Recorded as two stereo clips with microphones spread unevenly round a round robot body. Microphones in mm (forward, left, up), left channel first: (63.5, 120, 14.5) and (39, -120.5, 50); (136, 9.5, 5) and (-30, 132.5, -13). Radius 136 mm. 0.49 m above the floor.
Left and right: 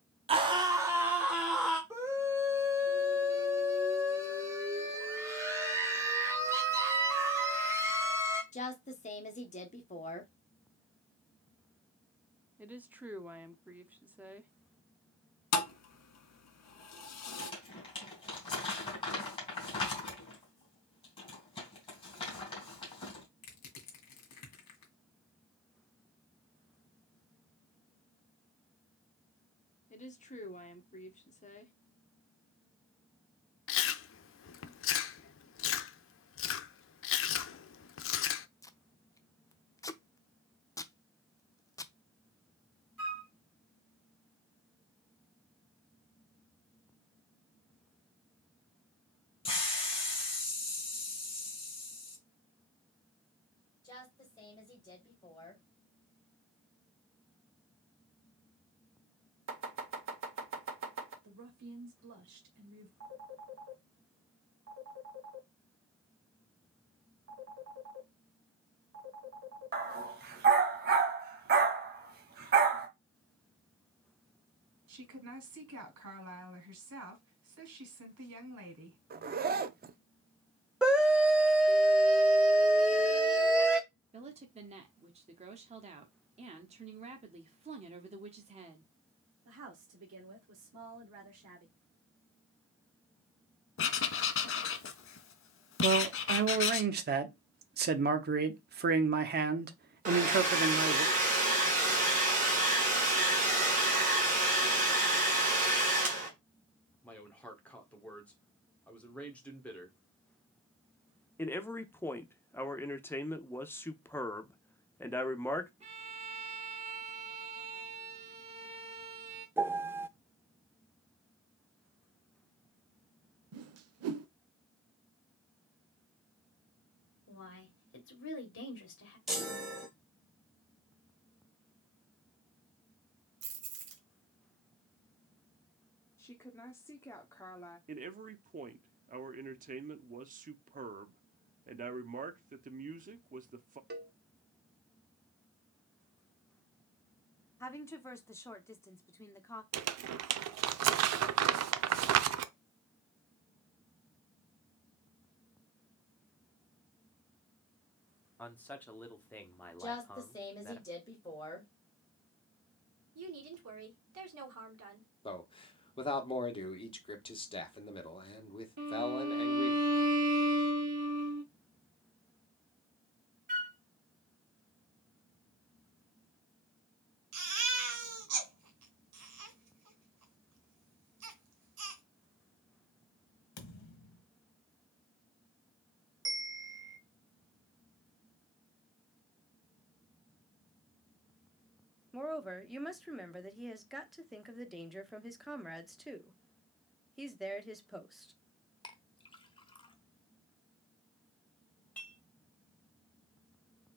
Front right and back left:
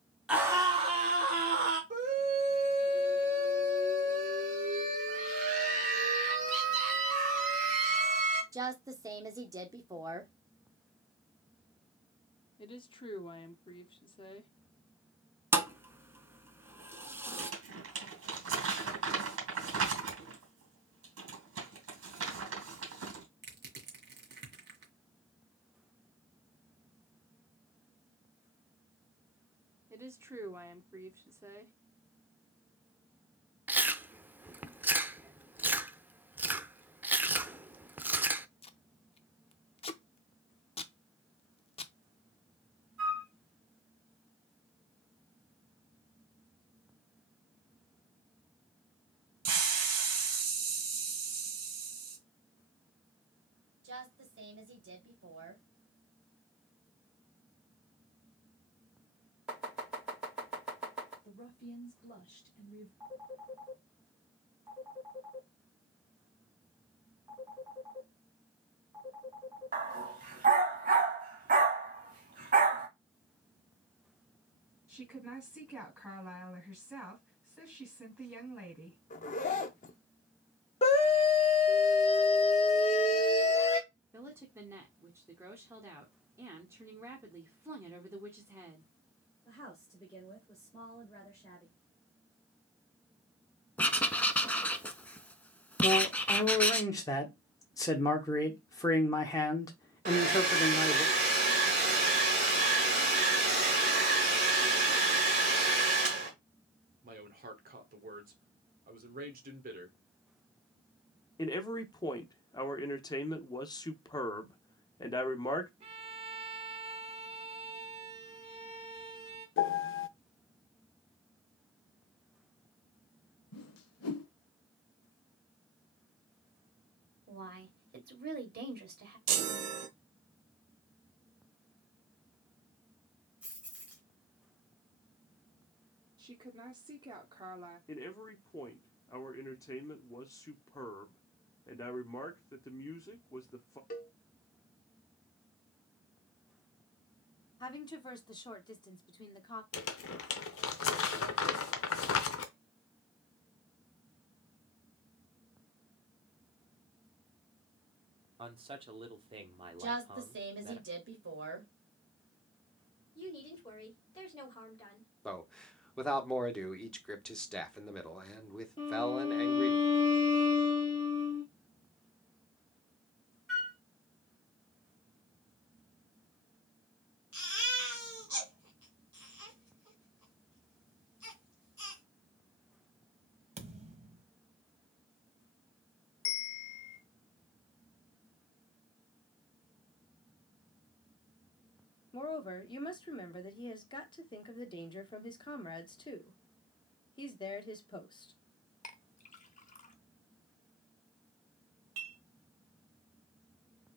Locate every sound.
0.3 s a scream: 150° right, 0.7 m; by 1.8 s 165° left, 1.2 m
1.9 s a scream: straight behind, 1.5 m
8.5 s a woman speaking: 90° left, 0.9 m
12.6 s a woman speaking: straight ahead, 0.7 m
15.5 s a thud: 65° left, 1.3 m
17.4 s crumpling: 155° left, 2.5 m
23.4 s crushing: 110° left, 1.9 m
29.9 s a woman speaking: 80° left, 1.0 m
33.7 s chewing: 65° left, 0.6 m
38.6 s tape being pulled: 20° left, 0.6 m
43.0 s a flute: 130° right, 2.5 m
49.5 s a hiss: 155° left, 2 m
53.8 s a woman speaking: 150° left, 2.5 m
59.5 s chopping: 135° right, 2.5 m
61.2 s a woman speaking: 100° right, 2 m
63.0 s a phone ringing: 140° right, 2.5 m
69.7 s a dog barking: 155° right, 0.8 m
74.9 s a woman speaking: 130° right, 3 m
79.1 s a zipper: 65° right, 0.5 m
80.8 s a scream: 5° left, 0.7 m
84.1 s a woman speaking: 155° right, 0.9 m
89.5 s a woman speaking: 115° right, 1.5 m
93.8 s writing: 45° left, 0.9 m
95.8 s a man speaking: 110° right, 0.8 m
100.0 s a hair dryer: 160° right, 1.6 m
107.0 s a man speaking: 160° left, 1.3 m
111.4 s a man speaking: 25° left, 0.8 m
115.8 s a violin: 165° right, 0.7 m
119.6 s a piano: 10° right, 0.5 m
123.5 s a whoosh: 70° right, 0.6 m
127.3 s a woman speaking: 115° left, 2 m
129.3 s a chime: 175° left, 0.7 m
133.4 s keys jangling: 130° right, 1.0 m
136.2 s a woman speaking: 130° left, 0.9 m
137.9 s a man speaking: 100° right, 0.7 m
143.9 s a cowbell: 65° right, 1.0 m
147.6 s a woman speaking: 25° left, 0.8 m
149.7 s crumpling: 75° right, 0.6 m
158.4 s a man speaking: 145° left, 0.9 m
159.8 s a woman speaking: 155° left, 1.8 m
163.2 s a woman speaking: 110° right, 2 m
165.2 s a man speaking: 55° left, 1.1 m
168.8 s a violin: 110° right, 1.9 m
173.5 s a flute: 135° right, 1.3 m
177.3 s a baby crying: 135° right, 2.5 m
183.6 s a thud: 85° left, 1.5 m
186.2 s a bell: 20° right, 1.0 m
192.1 s a woman speaking: 10° left, 1.0 m
198.8 s a clink: 20° left, 1.1 m
202.0 s dishes clattering: 165° left, 2 m